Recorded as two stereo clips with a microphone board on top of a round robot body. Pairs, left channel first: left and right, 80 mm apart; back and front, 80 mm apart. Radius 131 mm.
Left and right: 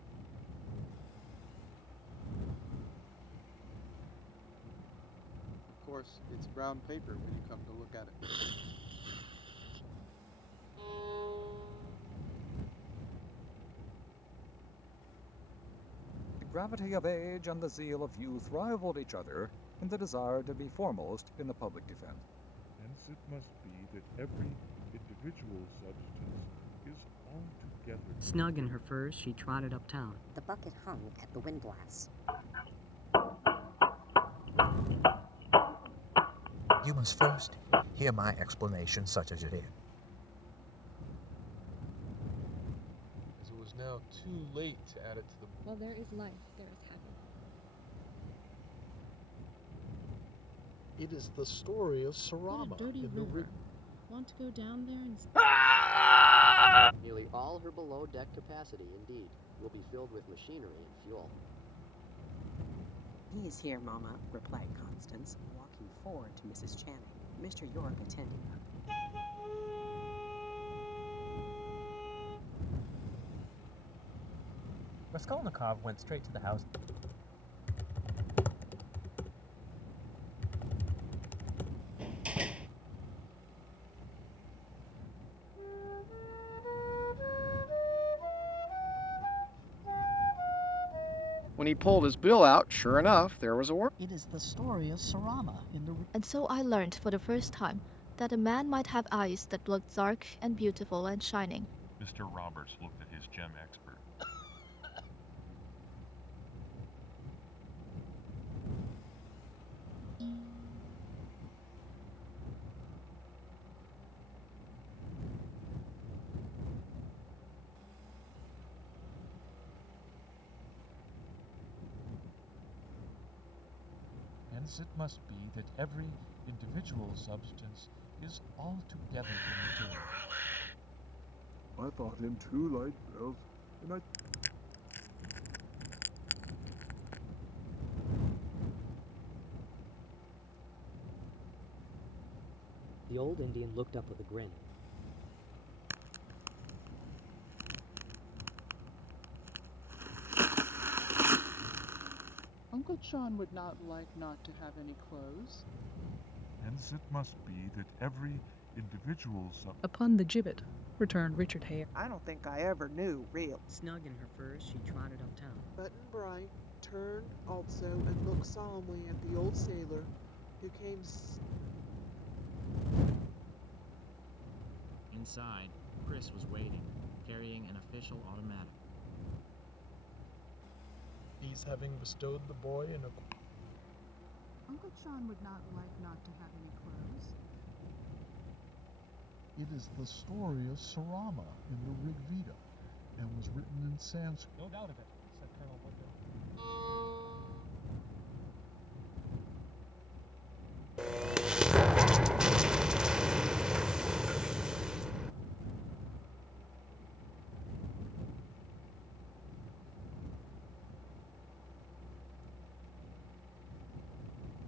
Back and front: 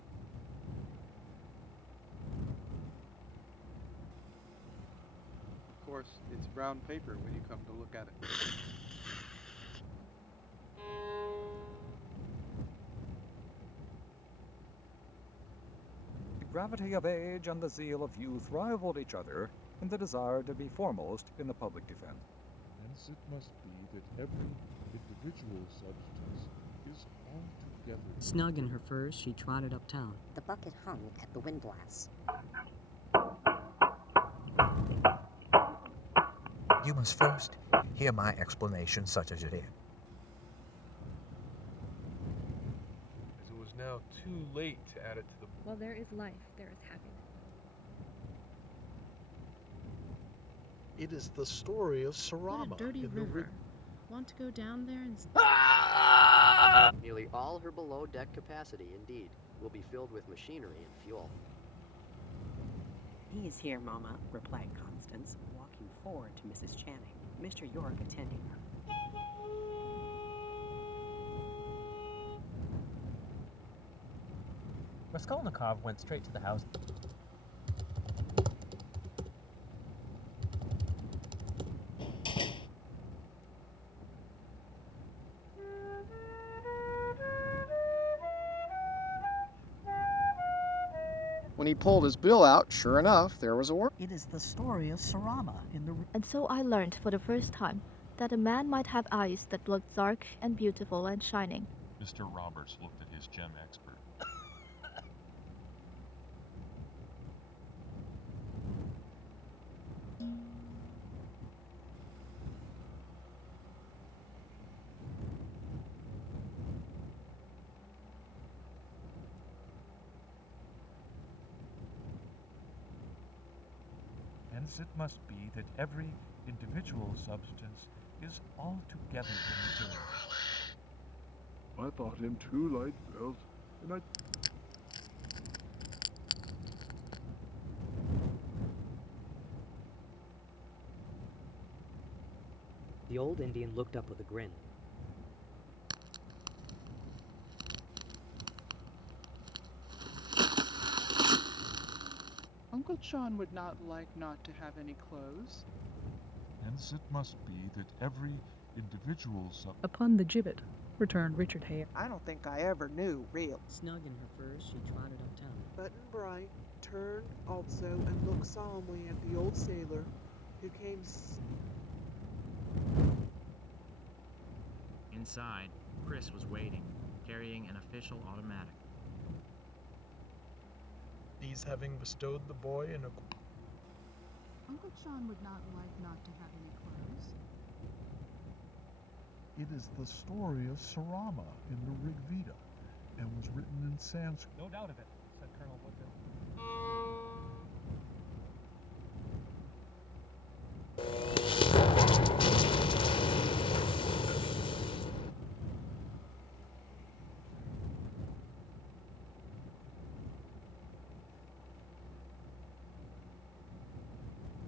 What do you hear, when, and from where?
5.7 s a man speaking: 70° left
8.2 s laughter: 95° right
10.8 s a violin: 70° right
16.4 s a man speaking: 130° left
22.8 s a man speaking: 155° left
28.2 s a man speaking: 165° right
30.3 s a man speaking: 135° right
32.3 s hammering: 50° left
36.8 s a man speaking: 130° right
43.4 s a man speaking: 115° right
45.6 s a woman speaking: 110° right
51.0 s a man speaking: 90° left
52.5 s a woman speaking: 85° right
55.4 s a scream: 160° left
57.0 s a man speaking: 95° right
63.3 s a woman speaking: 120° left
68.9 s a flute: straight behind
75.1 s a man speaking: 135° right
76.7 s typing on a keyboard: 20° left
82.0 s a door slam: 165° right
85.6 s a flute: 120° left
91.6 s a man speaking: 160° left
94.0 s a man speaking: 120° right
96.1 s a woman speaking: 170° right
102.0 s a man speaking: 160° left
104.2 s a cough: 125° left
110.2 s dishes clattering: 120° right
124.5 s a man speaking: 115° right
129.2 s a shout: 155° right
131.8 s a man speaking: 65° right
134.1 s crushing: 155° left
143.1 s a man speaking: 80° right
145.9 s a crack: 30° right
152.7 s a woman speaking: 85° left
156.6 s a man speaking: 150° left
159.8 s a woman speaking: 15° left
161.9 s a woman speaking: 140° right
163.7 s a man speaking: 175° right
165.8 s a woman speaking: 130° left
175.1 s a man speaking: 75° right
181.4 s a man speaking: 100° left
183.3 s chopping: 155° left
184.7 s a woman speaking: 40° right
189.6 s a man speaking: 125° right
194.6 s a man speaking: 70° right
196.6 s a violin: 110° right
201.0 s an explosion: 170° right